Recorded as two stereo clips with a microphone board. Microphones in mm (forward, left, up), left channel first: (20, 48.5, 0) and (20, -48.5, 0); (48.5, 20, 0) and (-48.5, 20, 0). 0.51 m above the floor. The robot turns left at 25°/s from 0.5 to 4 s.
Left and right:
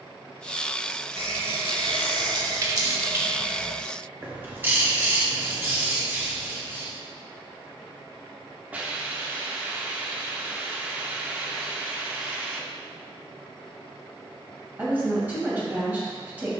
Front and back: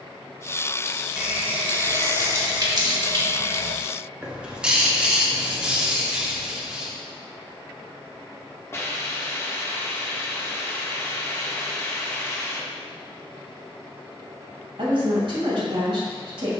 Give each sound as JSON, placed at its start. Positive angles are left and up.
{"t": 1.2, "sound": "a running tap", "azimuth_deg": -100, "distance_m": 1.1}
{"t": 4.2, "sound": "a bird", "azimuth_deg": -115, "distance_m": 1.0}
{"t": 8.7, "sound": "a hiss", "azimuth_deg": -30, "distance_m": 0.9}
{"t": 14.8, "sound": "a woman speaking", "azimuth_deg": -160, "distance_m": 2.5}